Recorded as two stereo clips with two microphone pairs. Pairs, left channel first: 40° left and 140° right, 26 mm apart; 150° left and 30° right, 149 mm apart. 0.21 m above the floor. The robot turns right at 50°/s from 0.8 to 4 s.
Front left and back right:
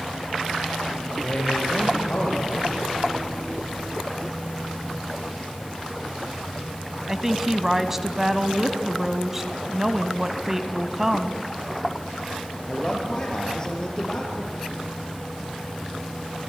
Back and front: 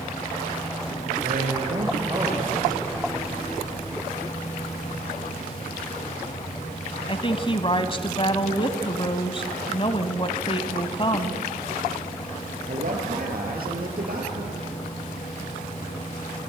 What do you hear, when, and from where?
1.2 s a man speaking: 15° right, 6 m; by 2.8 s 65° left, 6 m
7.1 s a woman speaking: 150° left, 1.2 m
12.7 s a man speaking: 25° right, 5 m